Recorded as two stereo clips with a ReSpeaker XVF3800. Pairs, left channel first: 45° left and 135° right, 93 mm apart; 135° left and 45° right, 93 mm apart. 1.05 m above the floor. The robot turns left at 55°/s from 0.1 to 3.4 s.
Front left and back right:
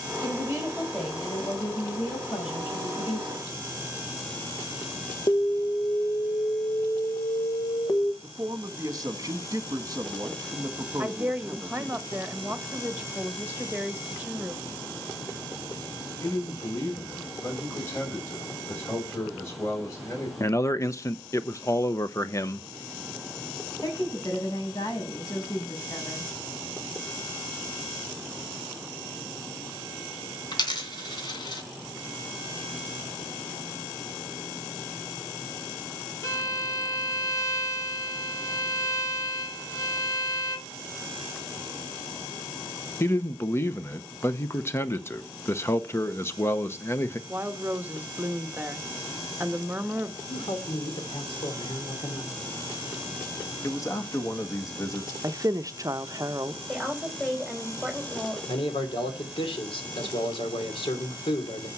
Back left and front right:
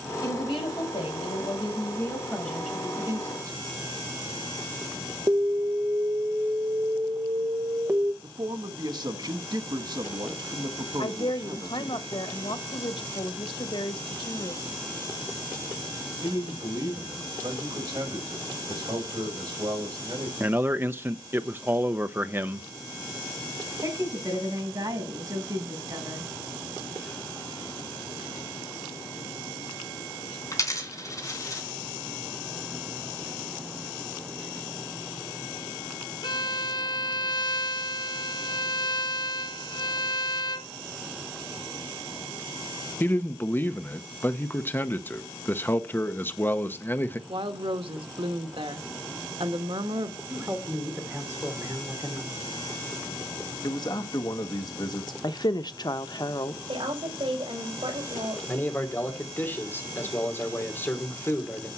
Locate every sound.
0.2 s a woman speaking: straight behind, 6 m; by 3.6 s 5° left, 6 m
5.3 s an alarm: 5° left, 0.9 m
8.2 s a man speaking: 85° right, 1.3 m
11.0 s a woman speaking: 150° left, 1.4 m
16.2 s a man speaking: 10° right, 6.5 m
20.4 s a man speaking: 10° left, 0.6 m
23.8 s a woman speaking: straight ahead, 7 m
30.5 s a dropped coin: 85° left, 2.5 m
36.2 s a violin: 100° left, 1.1 m
43.0 s a man speaking: 85° left, 0.9 m
47.3 s a woman speaking: 65° right, 1.2 m
50.3 s a man speaking: 20° left, 3 m
53.6 s a man speaking: 100° left, 1.8 m
55.2 s a woman speaking: 175° left, 0.6 m
56.7 s a woman speaking: 45° right, 4.5 m
58.5 s a man speaking: 70° left, 2.5 m